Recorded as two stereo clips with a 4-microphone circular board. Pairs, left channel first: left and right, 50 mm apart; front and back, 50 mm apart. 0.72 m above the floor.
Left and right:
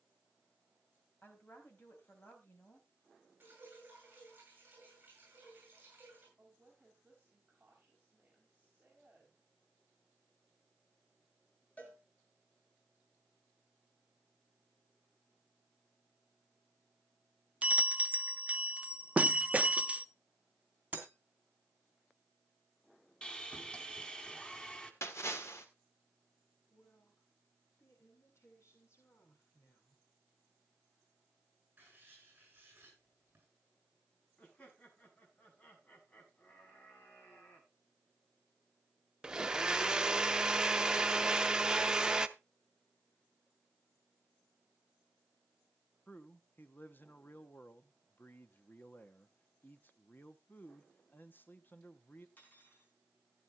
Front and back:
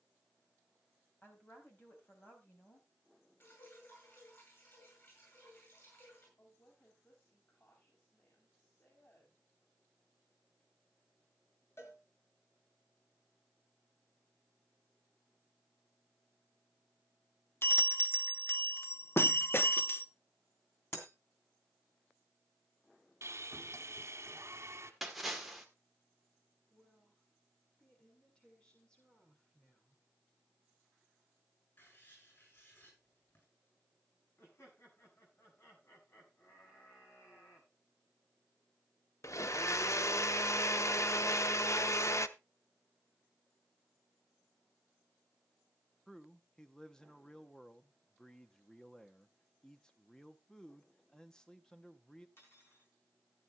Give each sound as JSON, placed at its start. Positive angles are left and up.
{"t": 1.2, "sound": "a woman speaking", "azimuth_deg": 45, "distance_m": 4.0}
{"t": 3.4, "sound": "dripping", "azimuth_deg": -40, "distance_m": 8.0}
{"t": 6.4, "sound": "a woman speaking", "azimuth_deg": -30, "distance_m": 4.5}
{"t": 11.8, "sound": "a cowbell", "azimuth_deg": 30, "distance_m": 3.0}
{"t": 17.6, "sound": "a bell", "azimuth_deg": -35, "distance_m": 0.6}
{"t": 20.9, "sound": "breaking glass", "azimuth_deg": -35, "distance_m": 3.0}
{"t": 23.2, "sound": "sawing", "azimuth_deg": 160, "distance_m": 1.3}
{"t": 25.0, "sound": "a splash", "azimuth_deg": 90, "distance_m": 1.8}
{"t": 26.7, "sound": "a woman speaking", "azimuth_deg": 70, "distance_m": 6.0}
{"t": 31.8, "sound": "writing", "azimuth_deg": -35, "distance_m": 8.0}
{"t": 34.4, "sound": "laughter", "azimuth_deg": 30, "distance_m": 6.5}
{"t": 39.2, "sound": "a blender", "azimuth_deg": -15, "distance_m": 0.7}
{"t": 46.1, "sound": "a man speaking", "azimuth_deg": 70, "distance_m": 1.0}
{"t": 52.4, "sound": "cutlery clinking", "azimuth_deg": 40, "distance_m": 4.0}